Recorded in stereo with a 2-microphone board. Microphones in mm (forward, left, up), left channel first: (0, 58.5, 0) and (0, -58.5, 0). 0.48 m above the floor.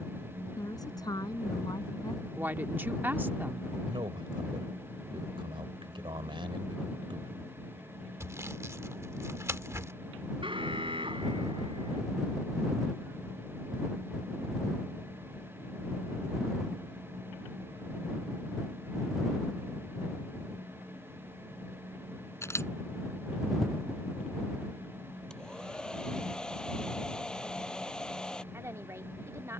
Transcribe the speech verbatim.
There was a time in the life of Evan. Why didn't you ask them? No, I would come out, get our man, and go. At any rate, he did not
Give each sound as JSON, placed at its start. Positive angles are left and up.
{"t": 0.6, "sound": "a woman speaking", "side_deg": 35}
{"t": 2.4, "sound": "a woman speaking", "side_deg": -15}
{"t": 3.9, "sound": "a man speaking", "side_deg": -50}
{"t": 8.2, "sound": "sawing", "side_deg": -25}
{"t": 10.4, "sound": "an alarm", "side_deg": -50}
{"t": 22.4, "sound": "a camera shutter", "side_deg": 25}
{"t": 25.3, "sound": "a hair dryer", "side_deg": 10}
{"t": 28.5, "sound": "a woman speaking", "side_deg": -25}